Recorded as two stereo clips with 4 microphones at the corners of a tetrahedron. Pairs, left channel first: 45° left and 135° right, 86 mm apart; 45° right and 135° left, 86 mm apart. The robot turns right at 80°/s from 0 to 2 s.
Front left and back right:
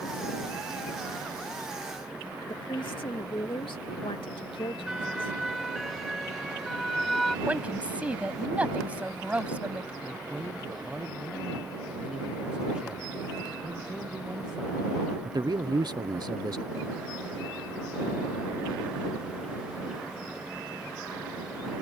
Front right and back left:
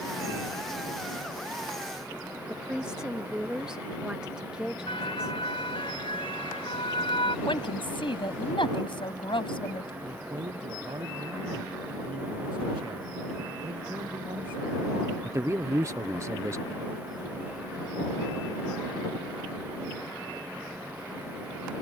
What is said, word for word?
The priests and rulers wanted to kill Jesus. One can see that nothing's so gross when they... They claimed to a hard man. But the real usefulness of this...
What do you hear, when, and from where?
2.5 s a woman speaking: 55° left
4.9 s a siren: 50° right; by 7.3 s 45° right
7.5 s a woman speaking: 60° right
10.0 s a man speaking: 145° left
15.2 s a man speaking: 170° right